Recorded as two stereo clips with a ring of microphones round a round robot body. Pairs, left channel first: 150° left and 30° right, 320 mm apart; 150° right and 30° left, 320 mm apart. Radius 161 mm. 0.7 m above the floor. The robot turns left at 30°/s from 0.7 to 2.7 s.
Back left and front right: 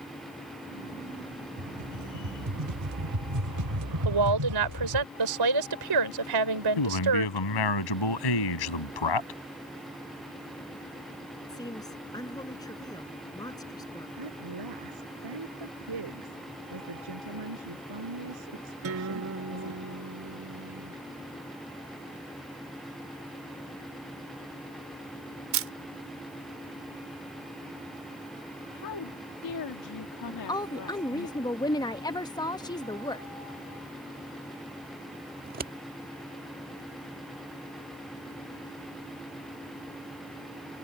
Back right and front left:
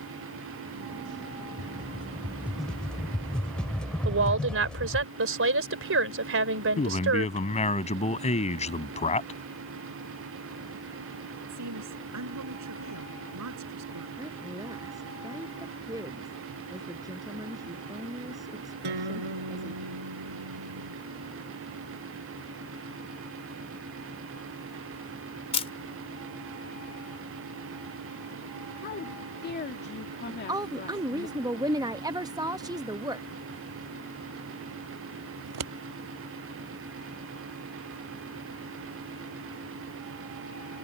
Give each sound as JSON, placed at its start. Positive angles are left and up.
{"t": 1.6, "sound": "a rattle", "azimuth_deg": -30}
{"t": 4.0, "sound": "a woman speaking", "azimuth_deg": -20}
{"t": 6.8, "sound": "a man speaking", "azimuth_deg": 140}
{"t": 11.5, "sound": "a woman speaking", "azimuth_deg": 70}
{"t": 14.2, "sound": "a woman speaking", "azimuth_deg": -50}
{"t": 18.8, "sound": "a guitar", "azimuth_deg": 20}
{"t": 25.5, "sound": "a camera shutter", "azimuth_deg": -80}
{"t": 28.7, "sound": "a woman speaking", "azimuth_deg": 155}
{"t": 30.3, "sound": "a woman speaking", "azimuth_deg": 90}
{"t": 35.4, "sound": "scissors", "azimuth_deg": 30}